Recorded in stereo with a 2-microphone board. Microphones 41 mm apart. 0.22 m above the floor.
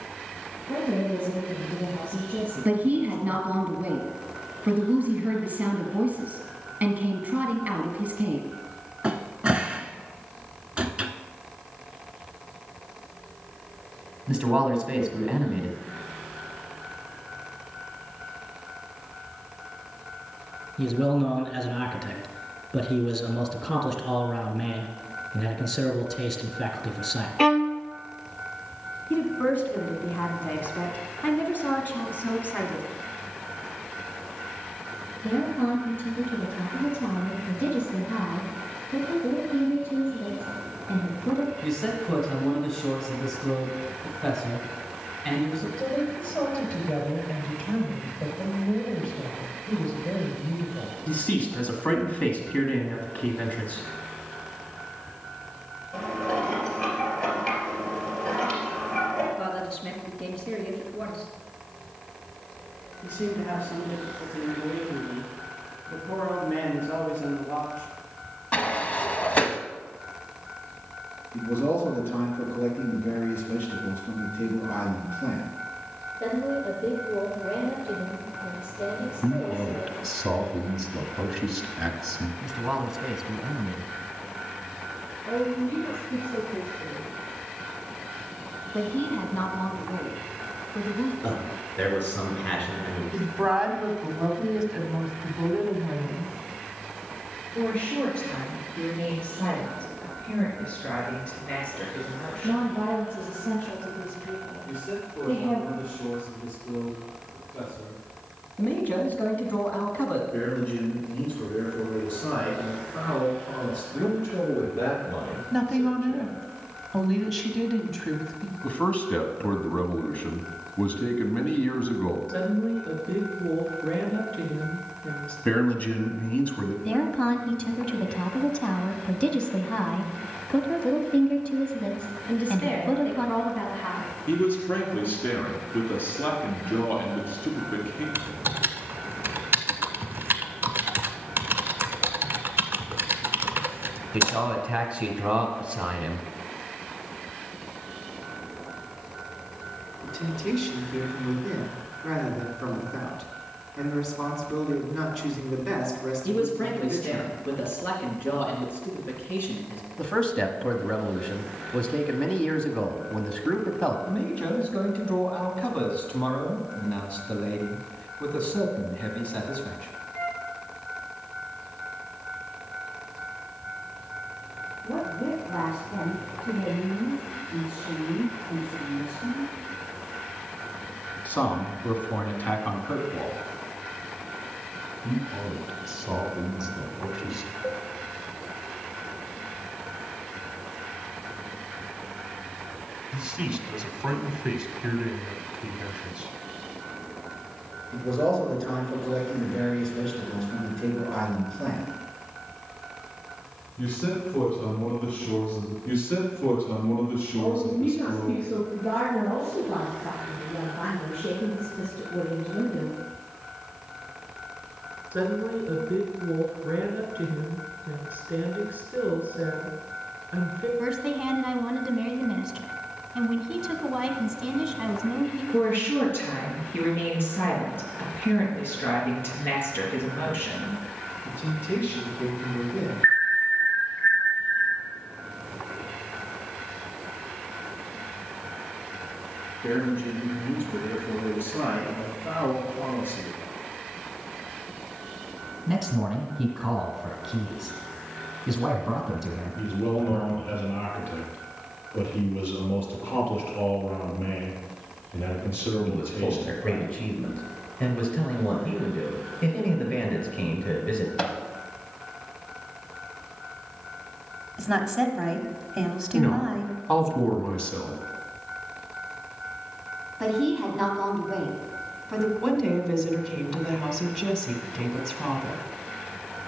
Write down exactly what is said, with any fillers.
But he had not long to wait, for the Woozy heard the sound of voices, and came trotting out of his cave. Mister Waller's face grew animated. He is well known as an architect, but he was a most accomplished all-around man and had a considerable taste and faculty for sight. He'd have burst with it if he hadn't, I expect. I never saw a chap so excited. Thereupon he took her to the top of the tower, prodigiously high, put her little finger to his lips, and he put it... You set foot on one of the shores of this globe, Professor, and you... So they consulted together and determined that the miller's daughter, who was very beautiful, deceased as a frightened face peered in at the cave entrance. Father De Smet became serious at once. He seemed to have some difficulty in believing me. The poor old man was always on the watch. It was also the time for collecting the various vegetables from the Table Island plant. Suddenly, a big wolf ran up to him and standing still said, soft in the harshest accent. Mister Waller's face grew animated. Oh, you don't speak so peacefully. But he had not long to wait, for the wolf... Oh, there was some passion in it. His bride was the loveliest and most devoted of women. For a short time, he remained silent, apparently striving to master his emotions. Non-violence is essential to these people. You set foot on one of the shores of this globe, Professor. The Major is going to draw our cover. Berligen needs were therefore laid aside and a foul policy. No trouble with that line. Nothing on earth. Only that she did, in truth, be... The first step toward the revolution was taken many years ago. Suddenly, a big wolf ran up to him and... Berligen needs were... Thereupon he took her to the top of the tower, prodigiously high, put her little finger to his lips, in despair, and they crawled about high. He was frankly staring, with a slackened jaw and with stupefaction. He saw a taxi draw up beside him. Temptation came from within, rather than from without, and the responsibility of not choosing the best rested. He was frankly staring, with a slackened jaw and with stupefaction. The first step toward the revolution was taken many years ago, when the screw propeller... The Major is going to draw our covers tomorrow, announced the lady, with a certain heavy satisfaction. What whiplash then to their knees, and shame, and submission? Some were for an attack on Kirkwall. He art softens the harshest. He ceased as a frightened face peered in at the cave entrance. It was also the time for collecting the various vegetables from the Table Island plant. You set foot on one of the shores of the... You set foot on one of the shores oh, of this globe. Oh, you must be so... The gardener also got frightened. Finally, shaking his fist at William's window. Suddenly, a big wolf ran up to him and, standing still, said, Unfit. First they had it I wanted to marry the minister, and when he took a wife in Standish, I was no king. For a short time, he remained silent, apparently striving to master his emotion. The temptation came from within. Berligen needs were therefore laid aside in a foul policy. Next morning, he called for keys. His wife brought them to him. He's well known as an architect, but he was a most accomplished all-round man and had a considerable taste. A great achievement, and was telling what he would do if any of the bandits came to visit. It's not set right. Handle's too no, high. I'll board myself. But he had not long to wait, for the one day a visitor came to the house of Jesse, David's father.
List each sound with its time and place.
0.7 s a woman speaking: 35° left (ahead or behind), 2.5 m
2.6 s a woman speaking: 40° right (ahead or behind), 1.9 m
9.0 s a cupboard door: 25° right (ahead or behind), 0.7 m
14.3 s a man speaking: 20° right (ahead or behind), 1.4 m
20.8 s a man speaking: 15° left (ahead or behind), 2.0 m
27.4 s a violin: 10° left (ahead or behind), 0.8 m
29.1 s a woman speaking: 50° left (ahead or behind), 1.9 m
35.2 s a woman speaking: 65° left (ahead or behind), 3 m
41.6 s a man speaking: 15° left (ahead or behind), 1.6 m
45.8 s a woman speaking: 45° left (ahead or behind), 4.5 m
51.1 s a man speaking: 35° left (ahead or behind), 1.2 m
55.9 s dishes clattering: 20° left (ahead or behind), 3 m
59.4 s a woman speaking: 25° left (ahead or behind), 3 m
63.0 s a man speaking: 55° left (ahead or behind), 3.5 m
68.5 s a sliding door: 35° left (ahead or behind), 0.7 m
71.3 s a man speaking: 70° left (ahead or behind), 2.5 m
76.2 s a woman speaking: 75° left (ahead or behind), 5.5 m
79.2 s a man speaking: centre (ahead or behind), 1.3 m
82.4 s a man speaking: 15° right (ahead or behind), 1.1 m
85.2 s a woman speaking: 50° left (ahead or behind), 3.5 m
88.7 s a woman speaking: 45° left (ahead or behind), 1.5 m
91.2 s a man speaking: 50° left (ahead or behind), 3.5 m
93.1 s a woman speaking: 15° right (ahead or behind), 1.2 m
97.5 s a woman speaking: 25° left (ahead or behind), 3.5 m
102.4 s a woman speaking: 60° left (ahead or behind), 4.5 m
104.6 s a man speaking: 50° left (ahead or behind), 4 m
108.6 s a man speaking: 50° left (ahead or behind), 1.8 m
110.3 s a man speaking: 45° left (ahead or behind), 2.5 m
113.9 s a man speaking: 70° left (ahead or behind), 5.5 m
115.5 s a woman speaking: 5° left (ahead or behind), 1.1 m
118.6 s a man speaking: 35° left (ahead or behind), 1.2 m
122.3 s a woman speaking: 30° left (ahead or behind), 3 m
125.5 s a man speaking: 40° left (ahead or behind), 1.2 m
126.8 s a woman speaking: 25° left (ahead or behind), 1.1 m
132.3 s a woman speaking: 45° left (ahead or behind), 2 m
134.3 s a man speaking: 55° left (ahead or behind), 2 m
138.2 s typing on a keyboard: 65° right (ahead or behind), 0.5 m
144.1 s a man speaking: 25° right (ahead or behind), 1.0 m
150.0 s a man speaking: 5° left (ahead or behind), 2.5 m
156.2 s a man speaking: 65° left (ahead or behind), 3 m
160.0 s a man speaking: 25° left (ahead or behind), 1.1 m
164.1 s a man speaking: 35° left (ahead or behind), 1.9 m
170.1 s a flute: 70° left (ahead or behind), 1.9 m
174.8 s a woman speaking: 75° left (ahead or behind), 3.5 m
181.2 s a man speaking: 45° left (ahead or behind), 1.5 m
185.0 s a man speaking: 10° right (ahead or behind), 1.4 m
187.6 s a cowbell: 30° left (ahead or behind), 2.5 m
193.1 s a man speaking: 15° right (ahead or behind), 1.1 m
197.9 s a man speaking: 15° left (ahead or behind), 2.5 m
203.8 s a man speaking: 35° left (ahead or behind), 2.5 m
205.8 s a man speaking: 65° left (ahead or behind), 3.5 m
207.4 s a woman speaking: 30° left (ahead or behind), 3 m
208.7 s a woman speaking: 45° left (ahead or behind), 3 m
215.1 s a woman speaking: 40° right (ahead or behind), 2.0 m
220.8 s a woman speaking: 10° right (ahead or behind), 1.3 m
225.5 s a woman speaking: 65° left (ahead or behind), 3.5 m
231.2 s a man speaking: 70° left (ahead or behind), 5 m
233.0 s an alarm: 55° left (ahead or behind), 5 m
239.6 s a man speaking: 60° left (ahead or behind), 3.5 m
245.7 s a man speaking: centre (ahead or behind), 1.6 m
249.6 s a man speaking: 75° left (ahead or behind), 4 m
255.8 s a man speaking: 40° left (ahead or behind), 3 m
261.2 s a microwave: 20° left (ahead or behind), 0.8 m
264.6 s a woman speaking: 5° right (ahead or behind), 1.2 m
266.1 s a man speaking: 25° left (ahead or behind), 1.6 m
270.2 s a woman speaking: centre (ahead or behind), 1.5 m
272.4 s a woman speaking: 15° left (ahead or behind), 1.6 m